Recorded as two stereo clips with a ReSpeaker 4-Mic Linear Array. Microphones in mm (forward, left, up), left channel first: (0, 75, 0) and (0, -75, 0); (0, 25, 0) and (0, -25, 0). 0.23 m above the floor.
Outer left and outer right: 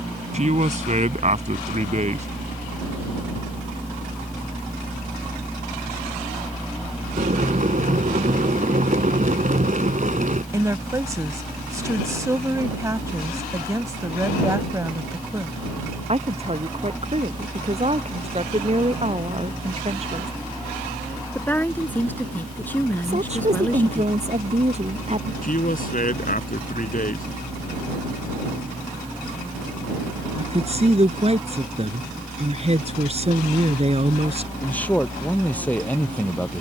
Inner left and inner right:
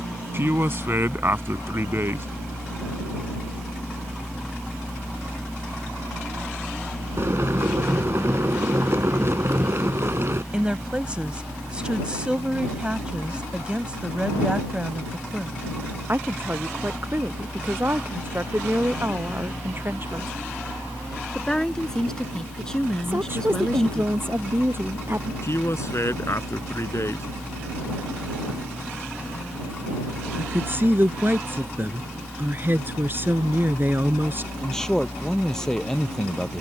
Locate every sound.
0.3 s a woman speaking: 50° right (ahead or behind)
7.2 s boiling: 55° right (ahead or behind)
10.5 s a woman speaking: 20° right (ahead or behind)
16.1 s a woman speaking: 40° right (ahead or behind)
21.4 s a woman speaking: 10° left (ahead or behind)
23.0 s a woman speaking: 45° right (ahead or behind)
25.4 s a woman speaking: 60° left (ahead or behind)
30.4 s a woman speaking: 40° right (ahead or behind)
34.6 s a man speaking: 10° left (ahead or behind)